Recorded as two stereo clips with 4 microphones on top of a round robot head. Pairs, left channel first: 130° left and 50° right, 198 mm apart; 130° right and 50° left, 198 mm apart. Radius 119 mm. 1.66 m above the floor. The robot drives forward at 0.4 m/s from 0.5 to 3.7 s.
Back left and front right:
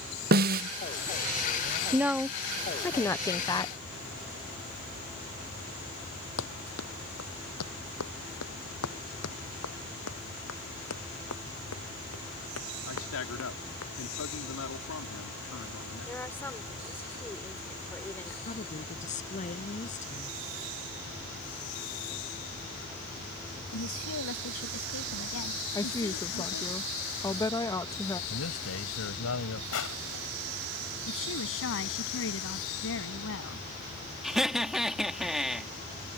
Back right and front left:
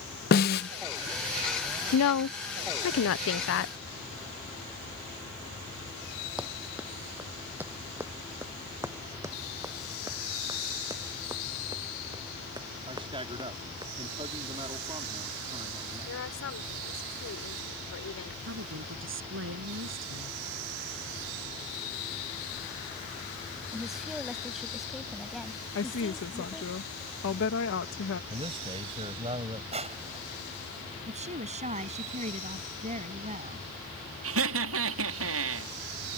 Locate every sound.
0.3 s a snare drum: 90° right; by 0.7 s 95° right
1.9 s a woman speaking: 130° right; by 3.8 s 160° right
6.4 s running footsteps: 135° left; by 13.9 s 120° left
12.9 s a man speaking: 115° left
16.1 s a woman speaking: 150° right
18.4 s a woman speaking: 75° left
23.7 s a woman speaking: 140° left
25.8 s a woman speaking: 155° right
28.3 s a man speaking: 115° left
29.7 s crushing: 110° left
31.1 s a woman speaking: 105° left
34.2 s laughter: 40° left